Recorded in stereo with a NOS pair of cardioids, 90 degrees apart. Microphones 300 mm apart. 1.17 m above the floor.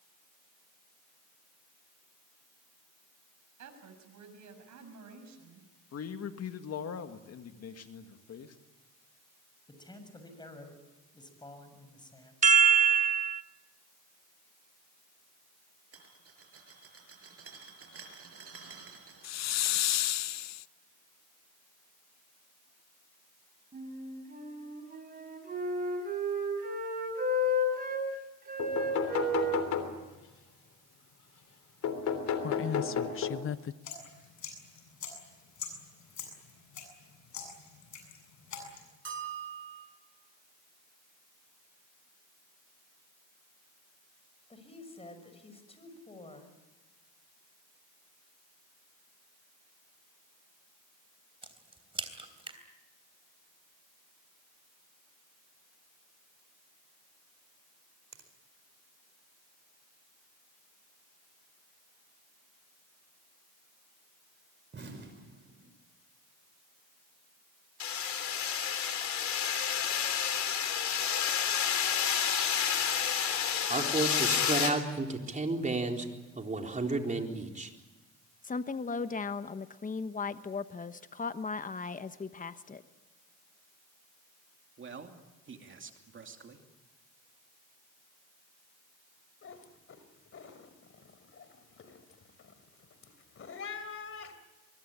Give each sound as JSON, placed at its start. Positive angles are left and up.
{"t": 3.6, "sound": "a woman speaking", "azimuth_deg": -65, "distance_m": 6.5}
{"t": 5.9, "sound": "a man speaking", "azimuth_deg": 60, "distance_m": 2.0}
{"t": 9.7, "sound": "a man speaking", "azimuth_deg": 15, "distance_m": 6.5}
{"t": 12.4, "sound": "a chime", "azimuth_deg": -25, "distance_m": 0.8}
{"t": 15.9, "sound": "a rattle", "azimuth_deg": -50, "distance_m": 5.0}
{"t": 19.2, "sound": "a hiss", "azimuth_deg": 60, "distance_m": 0.5}
{"t": 23.7, "sound": "a flute", "azimuth_deg": -30, "distance_m": 9.5}
{"t": 28.6, "sound": "knocking", "azimuth_deg": 65, "distance_m": 3.5}
{"t": 32.4, "sound": "a woman speaking", "azimuth_deg": 45, "distance_m": 0.9}
{"t": 33.9, "sound": "dripping", "azimuth_deg": 70, "distance_m": 7.5}
{"t": 39.0, "sound": "a bell", "azimuth_deg": -40, "distance_m": 8.0}
{"t": 44.5, "sound": "a woman speaking", "azimuth_deg": 20, "distance_m": 6.0}
{"t": 51.4, "sound": "a crack", "azimuth_deg": -20, "distance_m": 3.0}
{"t": 58.1, "sound": "a finger snap", "azimuth_deg": -55, "distance_m": 4.0}
{"t": 64.7, "sound": "an explosion", "azimuth_deg": -40, "distance_m": 5.0}
{"t": 67.8, "sound": "hammering", "azimuth_deg": 65, "distance_m": 3.5}
{"t": 73.7, "sound": "a man speaking", "azimuth_deg": -25, "distance_m": 4.0}
{"t": 78.4, "sound": "a woman speaking", "azimuth_deg": 25, "distance_m": 1.2}
{"t": 84.8, "sound": "a man speaking", "azimuth_deg": -40, "distance_m": 3.0}
{"t": 89.4, "sound": "a cat meowing", "azimuth_deg": 45, "distance_m": 3.0}